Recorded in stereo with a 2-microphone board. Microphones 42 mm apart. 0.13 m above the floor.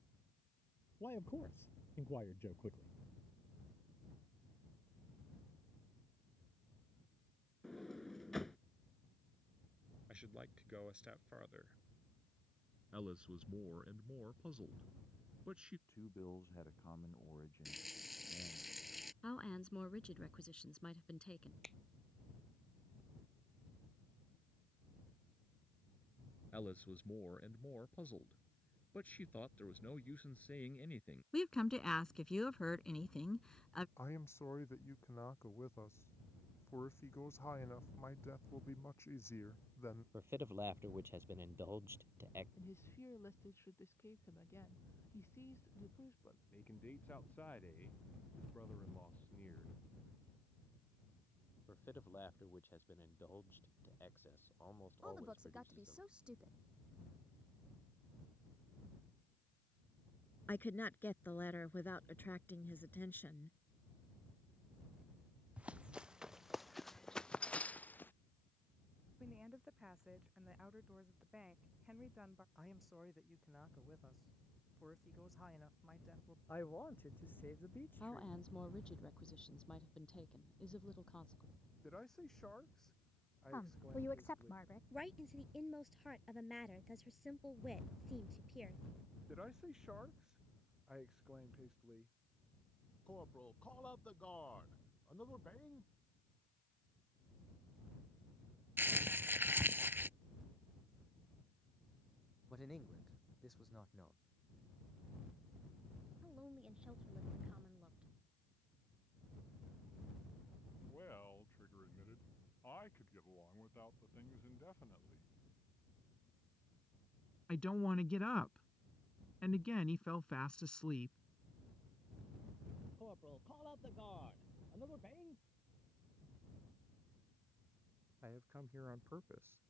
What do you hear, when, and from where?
1.0 s a man speaking: 60° left (ahead or behind)
7.6 s a sliding door: 5° left (ahead or behind)
10.1 s a man speaking: 25° right (ahead or behind)
12.9 s a man speaking: 20° right (ahead or behind)
15.9 s a man speaking: 80° left
17.6 s a running tap: 5° right (ahead or behind)
19.2 s a woman speaking: 20° left (ahead or behind)
21.6 s a finger snap: 10° left (ahead or behind)
26.5 s a man speaking: 35° left (ahead or behind)
31.3 s a woman speaking: 15° left (ahead or behind)
34.0 s a man speaking: 70° left (ahead or behind)
40.1 s a man speaking: 70° right (ahead or behind)
42.6 s a woman speaking: 75° left (ahead or behind)
46.5 s a man speaking: 40° left (ahead or behind)
51.7 s a man speaking: 50° left (ahead or behind)
55.0 s a woman speaking: 20° right (ahead or behind)
60.5 s a woman speaking: 50° left (ahead or behind)
65.6 s running footsteps: 30° right (ahead or behind); by 68.1 s 45° left (ahead or behind)
69.2 s a woman speaking: 15° right (ahead or behind)
72.5 s a man speaking: centre (ahead or behind)
76.5 s a man speaking: 45° left (ahead or behind)
78.0 s a woman speaking: 20° left (ahead or behind)
81.8 s a man speaking: 10° left (ahead or behind)
83.5 s a woman speaking: 55° left (ahead or behind)
84.9 s a woman speaking: 5° right (ahead or behind)
89.3 s a man speaking: 10° right (ahead or behind)
93.1 s a man speaking: 25° left (ahead or behind)
98.8 s crumpling: 55° right (ahead or behind)
102.5 s a man speaking: centre (ahead or behind)
106.2 s a woman speaking: 20° right (ahead or behind)
110.9 s a man speaking: 60° left (ahead or behind)
117.5 s a woman speaking: 20° left (ahead or behind)
123.0 s a man speaking: 10° left (ahead or behind)
128.2 s a man speaking: 55° right (ahead or behind)